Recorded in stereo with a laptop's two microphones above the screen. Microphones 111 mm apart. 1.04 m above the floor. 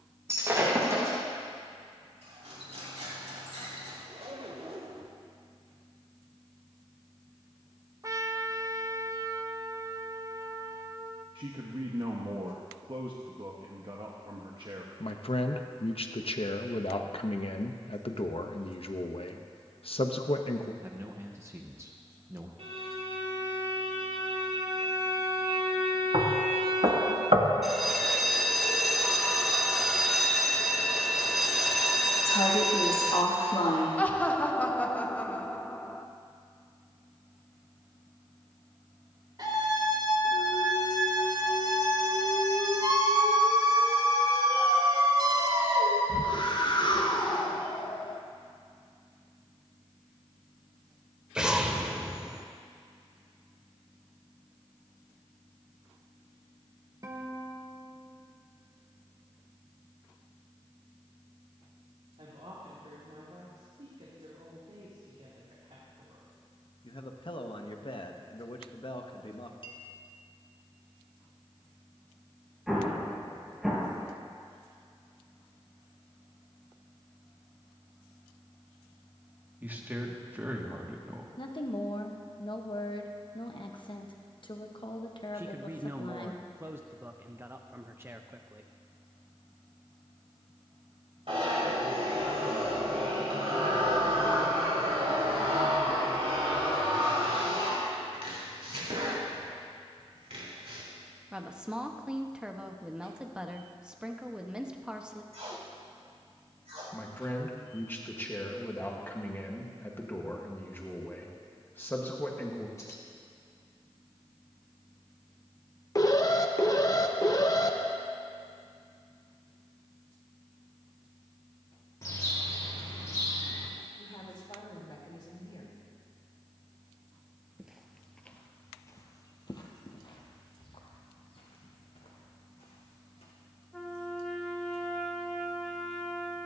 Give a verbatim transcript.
She could read no more, closed the book, and got up from her chair. My friend reached the chair without coming in at the door in the usual way. Subsequent inquiry have no antecedents. No. Target is offline. I've often heard my wife speak of your old days together at Hackthorpe. You have a pillow on your bed, under which the bell can be muffled. He stared very hard at Noel. Nothing more, no word, no accent, to recall the terrible She could read no more, line. Closed the book, and got up from her chair quickly. Rub a small clean turbot with melted butter, sprinkle with minced parsley. My friend reached the chair without coming in at the door in the usual way. Subsequent inquiries. We have his firing mechanism here.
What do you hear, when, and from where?
0.3 s breaking glass: 25° right (ahead or behind), 5 m
2.2 s cutlery clinking: 85° right, 4.5 m
4.0 s a zipper: 60° right (ahead or behind), 1.2 m
8.0 s a trumpet: 30° right (ahead or behind), 0.7 m
11.3 s a man speaking: 50° right (ahead or behind), 1.1 m
15.0 s a man speaking: 60° left (ahead or behind), 0.7 m
20.8 s a man speaking: 25° right (ahead or behind), 0.8 m
22.6 s a violin: 80° right, 3 m
26.1 s knocking: 75° right (ahead or behind), 1.7 m
27.6 s a bell: centre (ahead or behind), 0.6 m
32.2 s a woman speaking: 65° left (ahead or behind), 2.0 m
34.0 s laughter: 15° left (ahead or behind), 0.7 m
39.4 s a scream: 40° right (ahead or behind), 4 m
46.1 s a whoosh: 45° left (ahead or behind), 1.1 m
51.4 s an explosion: 10° right (ahead or behind), 0.8 m
57.0 s a guitar: 35° right (ahead or behind), 1.0 m
62.2 s a woman speaking: 75° right (ahead or behind), 2.5 m
66.8 s a man speaking: 50° left (ahead or behind), 0.9 m
69.6 s a clink: 55° left (ahead or behind), 1.4 m
72.7 s an explosion: 5° right (ahead or behind), 4 m
79.6 s a man speaking: 20° right (ahead or behind), 1.9 m
81.4 s a woman speaking: 50° left (ahead or behind), 1.0 m
85.3 s a man speaking: 20° right (ahead or behind), 0.6 m
91.3 s a zipper: 65° right (ahead or behind), 5 m
98.1 s chopping: 65° right (ahead or behind), 3.5 m
101.3 s a woman speaking: 10° right (ahead or behind), 1.0 m
105.3 s tape being pulled: 85° right, 4 m
106.9 s a man speaking: 20° left (ahead or behind), 1.2 m
112.8 s keys jangling: 30° left (ahead or behind), 1.9 m
116.0 s an alarm: 35° left (ahead or behind), 0.9 m
122.0 s a bird: 30° left (ahead or behind), 3.5 m
124.0 s a woman speaking: 50° left (ahead or behind), 3 m
127.6 s footsteps: 10° right (ahead or behind), 1.1 m; by 133.3 s 65° left (ahead or behind), 3.5 m
133.7 s a trumpet: 5° left (ahead or behind), 1.0 m